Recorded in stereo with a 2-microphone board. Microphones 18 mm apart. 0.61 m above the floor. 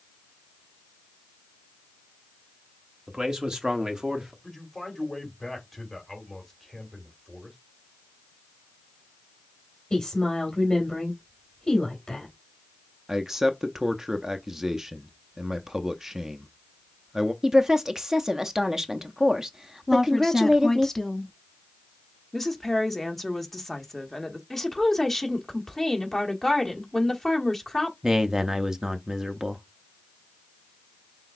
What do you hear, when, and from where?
3.1 s a man speaking: 45° right (ahead or behind), 1.2 m; by 4.3 s 40° right (ahead or behind), 1.2 m
4.4 s a man speaking: 5° left (ahead or behind), 2 m
9.9 s a woman speaking: 20° left (ahead or behind), 2.5 m
13.1 s a man speaking: 25° right (ahead or behind), 0.6 m
17.4 s a woman speaking: 25° right (ahead or behind), 0.6 m
19.9 s a woman speaking: 25° left (ahead or behind), 0.9 m
22.3 s a woman speaking: 10° left (ahead or behind), 1.0 m
24.5 s a woman speaking: 10° left (ahead or behind), 1.3 m
28.0 s a man speaking: 35° right (ahead or behind), 0.7 m